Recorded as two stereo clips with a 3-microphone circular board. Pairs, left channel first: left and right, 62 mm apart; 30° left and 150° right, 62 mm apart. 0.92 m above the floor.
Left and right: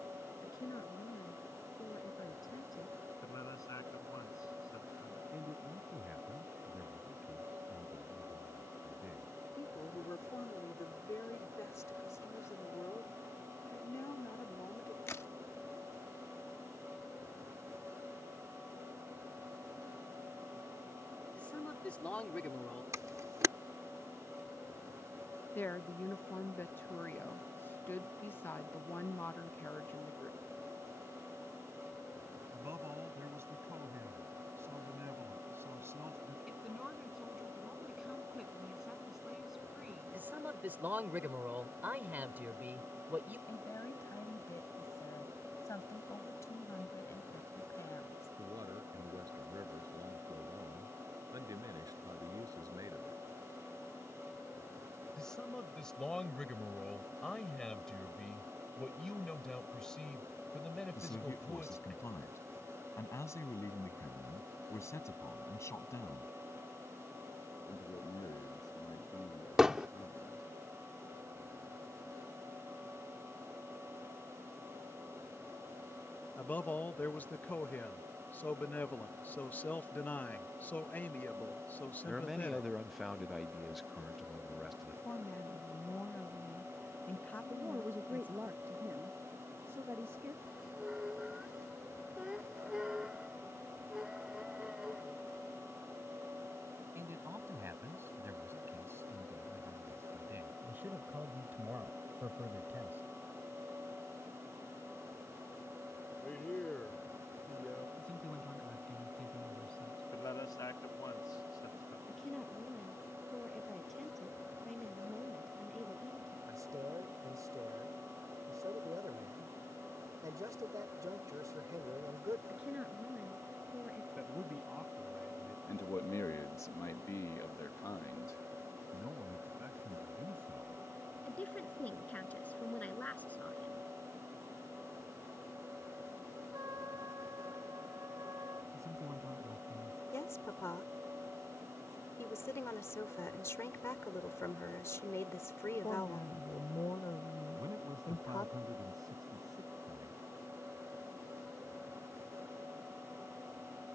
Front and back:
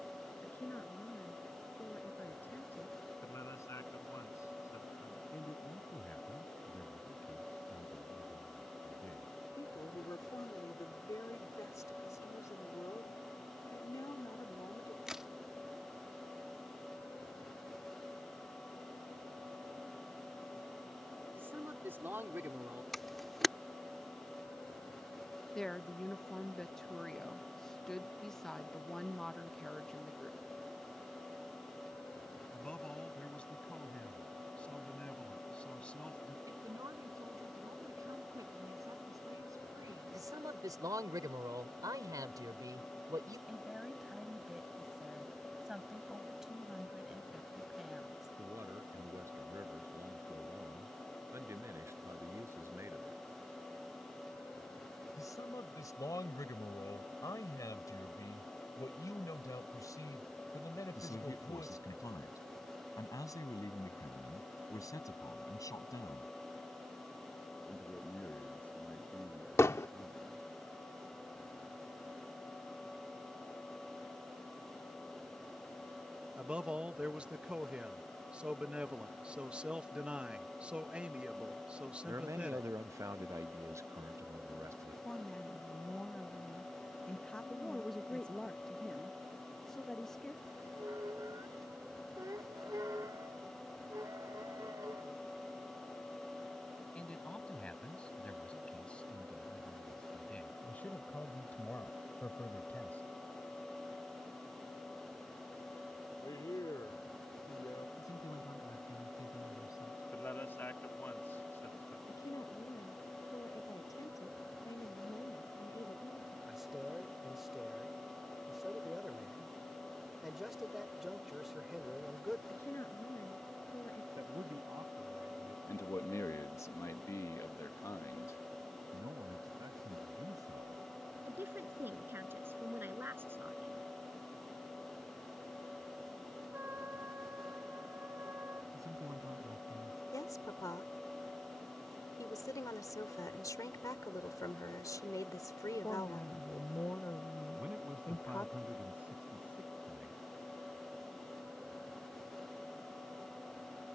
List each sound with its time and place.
0.4 s a woman speaking: 90° left
3.2 s a man speaking: 65° left
5.3 s a man speaking: 25° right
9.5 s a woman speaking: 55° left
15.1 s a crack: 130° left
21.4 s a man speaking: 160° left
22.9 s a camera shutter: 55° right
25.6 s a woman speaking: 105° left
32.5 s a man speaking: 40° right
36.5 s a woman speaking: 175° right
40.1 s a man speaking: 150° right
43.5 s a woman speaking: 130° left
48.4 s a man speaking: 110° right
55.2 s a man speaking: 10° left
61.0 s a man speaking: 50° left
67.7 s a man speaking: 95° left
69.6 s hammering: 10° right
76.4 s a man speaking: 145° left
82.1 s a man speaking: straight behind
85.0 s a woman speaking: 85° left
87.5 s a woman speaking: 50° right
90.5 s a squeak: 165° right
97.0 s a man speaking: 40° right
100.6 s a man speaking: 35° right
106.2 s a man speaking: 20° left
108.0 s a man speaking: 20° left
110.1 s a man speaking: 85° left
112.1 s a woman speaking: 5° left
116.5 s a man speaking: 65° right
122.5 s a woman speaking: 20° right
124.2 s a man speaking: 170° right
125.7 s a man speaking: 60° left
128.9 s a man speaking: 145° right
131.2 s a woman speaking: 155° left
136.5 s a trumpet: 100° right
138.7 s a man speaking: 125° right
140.1 s a woman speaking: 50° left
145.8 s a woman speaking: 80° left
147.6 s a man speaking: 85° right